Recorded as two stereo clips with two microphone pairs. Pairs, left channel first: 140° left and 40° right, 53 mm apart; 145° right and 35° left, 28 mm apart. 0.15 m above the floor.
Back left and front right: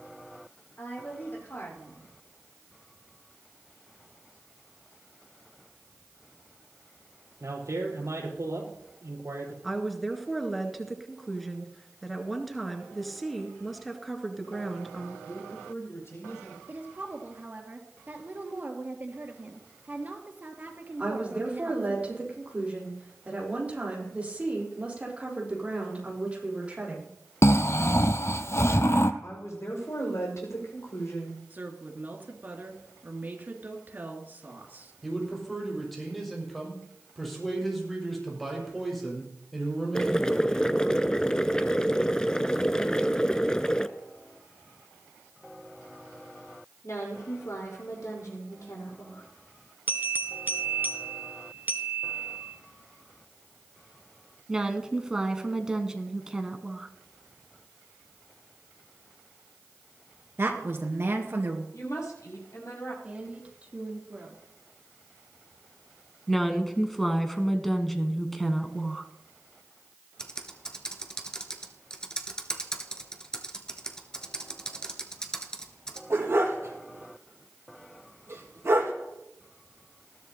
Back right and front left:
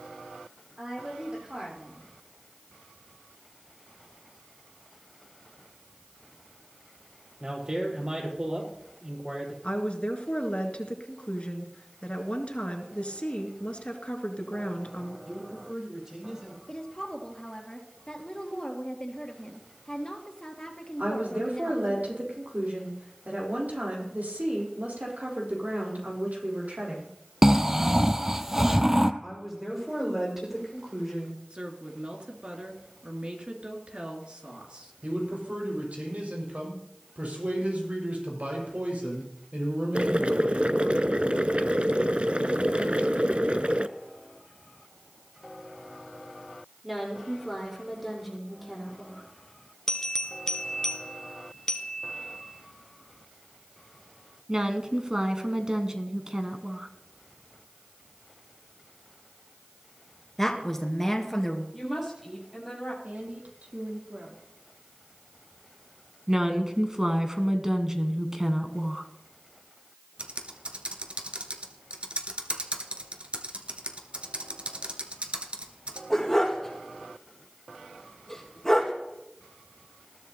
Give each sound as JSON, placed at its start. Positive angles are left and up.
{"t": 0.8, "sound": "a woman speaking", "azimuth_deg": 95, "distance_m": 5.5}
{"t": 7.4, "sound": "a man speaking", "azimuth_deg": -25, "distance_m": 4.5}
{"t": 9.6, "sound": "a woman speaking", "azimuth_deg": -130, "distance_m": 2.0}
{"t": 15.2, "sound": "a man speaking", "azimuth_deg": 110, "distance_m": 5.5}
{"t": 16.7, "sound": "a woman speaking", "azimuth_deg": -90, "distance_m": 2.5}
{"t": 21.0, "sound": "a woman speaking", "azimuth_deg": 25, "distance_m": 5.0}
{"t": 27.4, "sound": "snoring", "azimuth_deg": 110, "distance_m": 0.7}
{"t": 29.2, "sound": "a woman speaking", "azimuth_deg": 115, "distance_m": 6.5}
{"t": 31.5, "sound": "a woman speaking", "azimuth_deg": 5, "distance_m": 2.5}
{"t": 35.0, "sound": "a man speaking", "azimuth_deg": 55, "distance_m": 5.5}
{"t": 40.0, "sound": "boiling", "azimuth_deg": 65, "distance_m": 0.5}
{"t": 46.8, "sound": "a woman speaking", "azimuth_deg": 120, "distance_m": 5.5}
{"t": 49.9, "sound": "a bell", "azimuth_deg": -80, "distance_m": 1.2}
{"t": 54.5, "sound": "a woman speaking", "azimuth_deg": 20, "distance_m": 1.1}
{"t": 60.4, "sound": "a woman speaking", "azimuth_deg": -65, "distance_m": 2.0}
{"t": 61.7, "sound": "a woman speaking", "azimuth_deg": 125, "distance_m": 6.5}
{"t": 63.0, "sound": "a woman speaking", "azimuth_deg": 25, "distance_m": 4.0}
{"t": 66.3, "sound": "a woman speaking", "azimuth_deg": 60, "distance_m": 1.2}
{"t": 70.2, "sound": "typing on a keyboard", "azimuth_deg": 65, "distance_m": 1.3}
{"t": 76.1, "sound": "a dog barking", "azimuth_deg": -65, "distance_m": 2.5}